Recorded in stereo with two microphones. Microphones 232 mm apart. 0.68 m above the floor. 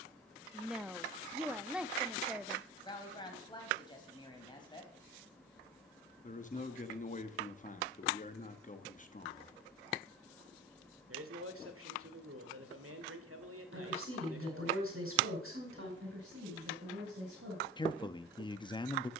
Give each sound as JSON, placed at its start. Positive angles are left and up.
{"t": 0.5, "sound": "a woman speaking", "side_deg": -5, "distance_m": 0.6}
{"t": 2.8, "sound": "a woman speaking", "side_deg": 20, "distance_m": 3.5}
{"t": 6.2, "sound": "a man speaking", "side_deg": 35, "distance_m": 1.1}
{"t": 11.1, "sound": "a man speaking", "side_deg": -70, "distance_m": 2.0}
{"t": 13.7, "sound": "a woman speaking", "side_deg": -60, "distance_m": 5.5}
{"t": 16.0, "sound": "a woman speaking", "side_deg": -60, "distance_m": 4.0}
{"t": 17.8, "sound": "a man speaking", "side_deg": 20, "distance_m": 0.6}